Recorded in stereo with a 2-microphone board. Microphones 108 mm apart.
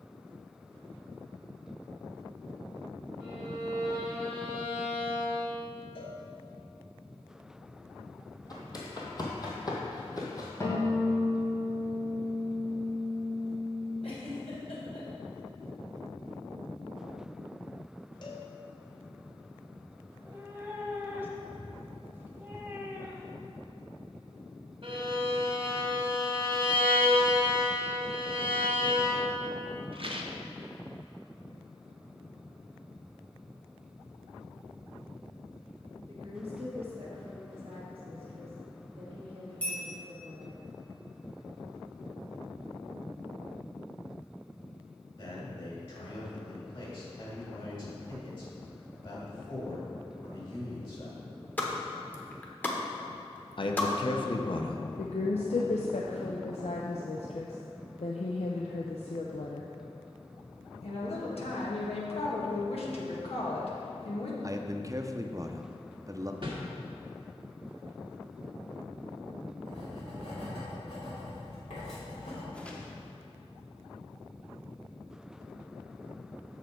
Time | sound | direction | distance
3.2 | a violin | centre (ahead or behind) | 3 m
6.0 | a cowbell | 55° left (ahead or behind) | 1.1 m
8.5 | footsteps | 40° left (ahead or behind) | 1.8 m
10.6 | a guitar | 30° left (ahead or behind) | 2.0 m
14.0 | a giggle | 65° left (ahead or behind) | 2.5 m
18.2 | a cowbell | 45° left (ahead or behind) | 1.2 m
20.1 | a cat meowing | 15° right (ahead or behind) | 1.2 m
24.8 | a violin | 55° right (ahead or behind) | 1.8 m
29.9 | a rattle | 55° right (ahead or behind) | 0.6 m
36.1 | a woman speaking | 65° right (ahead or behind) | 1.5 m
39.6 | a bell | 15° left (ahead or behind) | 3 m
45.2 | a man speaking | 50° left (ahead or behind) | 2.5 m
51.6 | a pop | 15° left (ahead or behind) | 0.9 m
53.6 | a man speaking | 50° left (ahead or behind) | 0.7 m
55.0 | a woman speaking | 75° left (ahead or behind) | 0.6 m
60.8 | a woman speaking | 70° left (ahead or behind) | 1.8 m
64.4 | a man speaking | 30° right (ahead or behind) | 0.6 m
66.4 | a whoosh | 50° right (ahead or behind) | 1.4 m
69.7 | writing | 80° left | 2.5 m
72.5 | a whoosh | 10° left (ahead or behind) | 1.0 m